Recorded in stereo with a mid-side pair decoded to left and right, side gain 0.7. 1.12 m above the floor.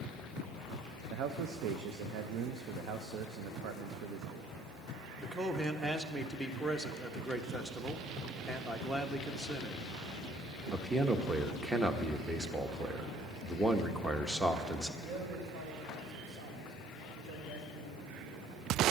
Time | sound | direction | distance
1.1 | a man speaking | 60° right | 0.7 m
5.2 | a man speaking | 15° right | 1.1 m
10.7 | a man speaking | 10° right | 1.0 m
15.0 | a man speaking | 70° right | 4.5 m